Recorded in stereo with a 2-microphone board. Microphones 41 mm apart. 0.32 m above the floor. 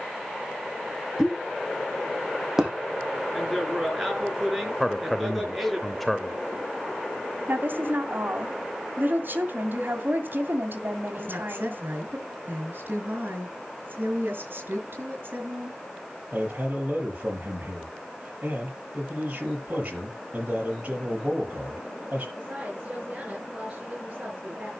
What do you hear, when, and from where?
1.2 s a pop: 15° right (ahead or behind), 5.5 m
3.3 s a man speaking: centre (ahead or behind), 4.5 m
4.8 s a man speaking: centre (ahead or behind), 0.8 m
7.5 s a woman speaking: 55° right (ahead or behind), 2.5 m
11.2 s a woman speaking: 60° right (ahead or behind), 4.5 m
16.3 s a man speaking: 35° right (ahead or behind), 6.5 m
22.4 s a woman speaking: 25° right (ahead or behind), 4 m